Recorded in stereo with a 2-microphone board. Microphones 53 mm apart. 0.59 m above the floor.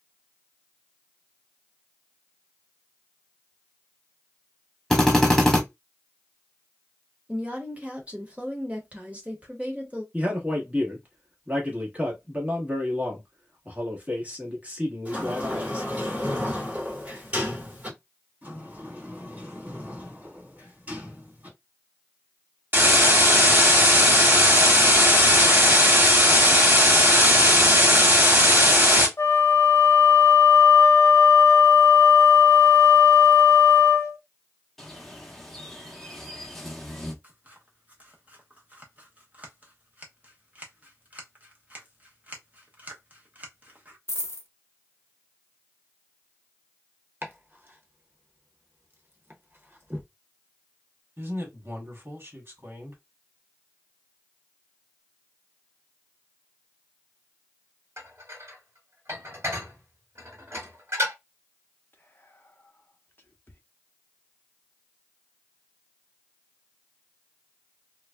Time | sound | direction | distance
4.9 | a drill | 10° left (ahead or behind) | 1.0 m
7.3 | a woman speaking | 25° right (ahead or behind) | 1.1 m
10.1 | a man speaking | 30° right (ahead or behind) | 1.2 m
15.1 | a sliding door | 30° right (ahead or behind) | 1.5 m
18.4 | a sliding door | 30° right (ahead or behind) | 1.8 m
22.7 | a hiss | 45° right (ahead or behind) | 1.6 m
29.2 | a flute | 65° left (ahead or behind) | 0.7 m
34.8 | a bird | 5° left (ahead or behind) | 0.9 m
37.2 | scissors | 30° right (ahead or behind) | 0.8 m
44.1 | a dropped coin | 55° left (ahead or behind) | 0.6 m
47.2 | chopping | 45° right (ahead or behind) | 0.9 m
51.2 | a man speaking | 50° right (ahead or behind) | 1.7 m
58.0 | dishes clattering | 60° right (ahead or behind) | 1.2 m
61.9 | whispering | 40° left (ahead or behind) | 0.7 m